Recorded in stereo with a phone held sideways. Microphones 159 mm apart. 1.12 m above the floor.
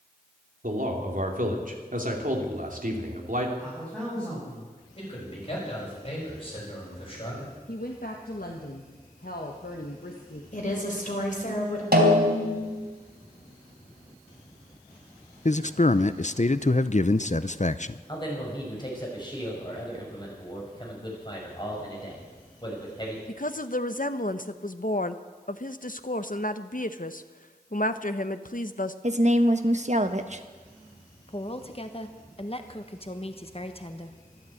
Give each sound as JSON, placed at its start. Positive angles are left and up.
{"t": 0.6, "sound": "a man speaking", "side_deg": -60, "distance_m": 2.5}
{"t": 3.6, "sound": "a man speaking", "side_deg": 0, "distance_m": 7.0}
{"t": 5.0, "sound": "a man speaking", "side_deg": 35, "distance_m": 7.0}
{"t": 7.7, "sound": "a woman speaking", "side_deg": 65, "distance_m": 1.5}
{"t": 10.5, "sound": "a woman speaking", "side_deg": 55, "distance_m": 4.0}
{"t": 11.9, "sound": "a snare drum", "side_deg": -80, "distance_m": 2.5}
{"t": 15.4, "sound": "a man speaking", "side_deg": 50, "distance_m": 0.5}
{"t": 18.1, "sound": "a man speaking", "side_deg": 30, "distance_m": 5.5}
{"t": 23.3, "sound": "a woman speaking", "side_deg": 60, "distance_m": 0.8}
{"t": 29.0, "sound": "a woman speaking", "side_deg": -45, "distance_m": 1.1}
{"t": 31.3, "sound": "a woman speaking", "side_deg": 40, "distance_m": 1.2}